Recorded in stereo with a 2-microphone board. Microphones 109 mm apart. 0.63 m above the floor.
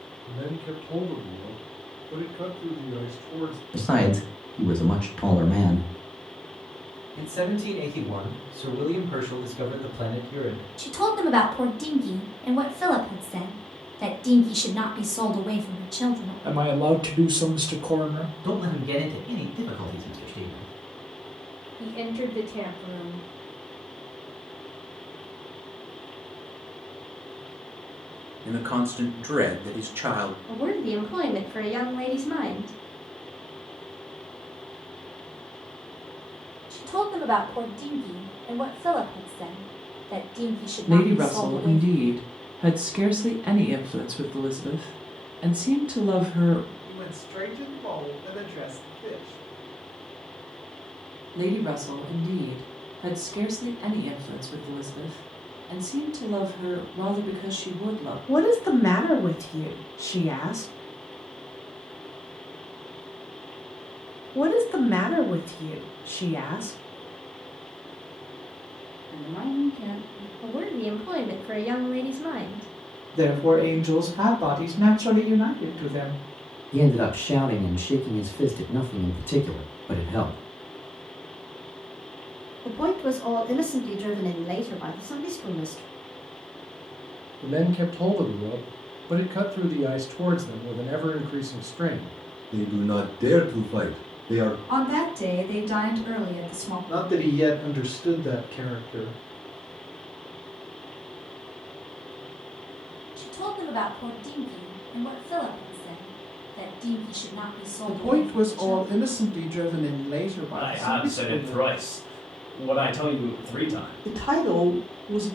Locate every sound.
0.3 s a man speaking: 5° right (ahead or behind), 1.3 m; by 3.6 s 30° right (ahead or behind), 1.5 m
3.7 s a man speaking: 10° left (ahead or behind), 0.7 m
7.2 s a man speaking: 55° right (ahead or behind), 1.9 m
10.8 s a woman speaking: centre (ahead or behind), 0.8 m
16.4 s a man speaking: 40° right (ahead or behind), 0.7 m
18.4 s a man speaking: 45° right (ahead or behind), 1.9 m
21.8 s a woman speaking: 35° right (ahead or behind), 1.6 m
28.4 s a man speaking: 20° right (ahead or behind), 0.6 m
30.5 s a woman speaking: 5° left (ahead or behind), 0.8 m
36.7 s a woman speaking: 35° right (ahead or behind), 1.7 m
40.9 s a woman speaking: 10° right (ahead or behind), 0.5 m
46.9 s a woman speaking: centre (ahead or behind), 1.3 m
51.4 s a woman speaking: 35° right (ahead or behind), 0.9 m
58.3 s a woman speaking: 25° left (ahead or behind), 0.6 m
64.3 s a woman speaking: 20° left (ahead or behind), 0.6 m
69.1 s a woman speaking: 10° left (ahead or behind), 0.6 m
70.4 s a woman speaking: 15° right (ahead or behind), 0.6 m
73.1 s a man speaking: 30° right (ahead or behind), 1.1 m
76.7 s a man speaking: 15° left (ahead or behind), 0.8 m
82.7 s a woman speaking: 10° left (ahead or behind), 0.8 m
87.4 s a man speaking: 30° right (ahead or behind), 0.6 m
92.5 s a man speaking: 30° right (ahead or behind), 0.8 m
94.7 s a woman speaking: 55° right (ahead or behind), 2 m
96.9 s a man speaking: 15° left (ahead or behind), 0.7 m
103.2 s a woman speaking: 35° left (ahead or behind), 1.2 m
107.9 s a woman speaking: 20° right (ahead or behind), 0.8 m
110.5 s a man speaking: 25° left (ahead or behind), 1.0 m
114.0 s a woman speaking: 55° right (ahead or behind), 1.4 m